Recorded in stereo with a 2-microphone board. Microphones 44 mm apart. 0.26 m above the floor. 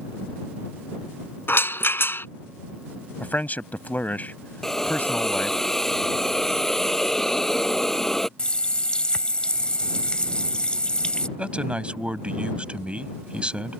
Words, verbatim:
a friendship to flourish, personal life. That's a nice word to use to me, he said.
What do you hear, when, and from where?
1.5 s a rattle: 55° left (ahead or behind)
3.2 s a man speaking: 40° left (ahead or behind)
4.6 s a hiss: 5° left (ahead or behind)
8.4 s a running tap: 25° left (ahead or behind)
11.4 s a woman speaking: 25° right (ahead or behind)